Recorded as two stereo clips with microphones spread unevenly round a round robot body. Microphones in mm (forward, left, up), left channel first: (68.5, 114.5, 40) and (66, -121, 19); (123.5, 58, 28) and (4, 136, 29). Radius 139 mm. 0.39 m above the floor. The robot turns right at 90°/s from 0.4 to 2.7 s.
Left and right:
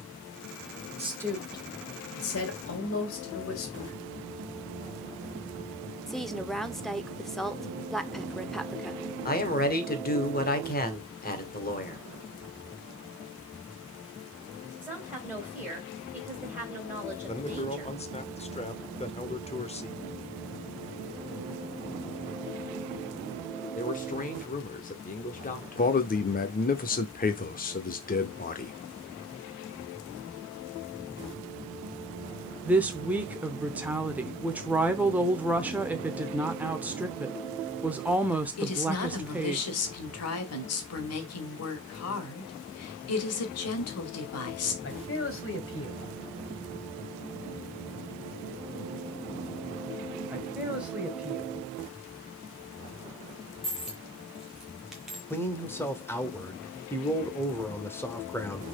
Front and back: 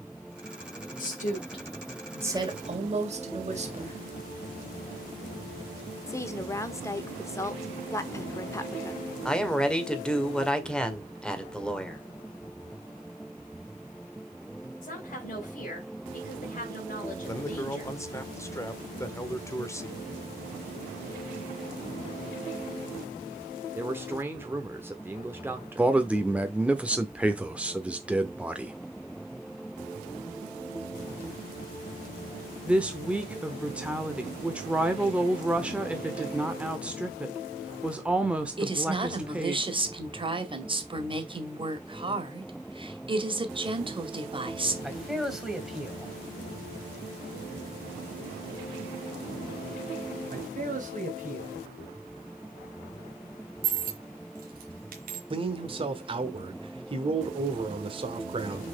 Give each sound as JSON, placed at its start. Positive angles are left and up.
{"t": 1.0, "sound": "a woman speaking", "azimuth_deg": -35, "distance_m": 2.0}
{"t": 6.1, "sound": "a woman speaking", "azimuth_deg": -10, "distance_m": 0.9}
{"t": 9.2, "sound": "a man speaking", "azimuth_deg": 50, "distance_m": 1.8}
{"t": 14.8, "sound": "a woman speaking", "azimuth_deg": -10, "distance_m": 3.0}
{"t": 17.3, "sound": "a man speaking", "azimuth_deg": 30, "distance_m": 0.9}
{"t": 23.8, "sound": "a man speaking", "azimuth_deg": 90, "distance_m": 1.0}
{"t": 25.8, "sound": "a man speaking", "azimuth_deg": 75, "distance_m": 0.8}
{"t": 32.6, "sound": "a woman speaking", "azimuth_deg": -150, "distance_m": 0.8}
{"t": 38.6, "sound": "a woman speaking", "azimuth_deg": 95, "distance_m": 2.0}
{"t": 44.8, "sound": "a man speaking", "azimuth_deg": 55, "distance_m": 3.0}
{"t": 50.3, "sound": "a man speaking", "azimuth_deg": -175, "distance_m": 1.8}
{"t": 53.6, "sound": "a dropped coin", "azimuth_deg": 180, "distance_m": 1.4}
{"t": 55.3, "sound": "a man speaking", "azimuth_deg": 170, "distance_m": 1.1}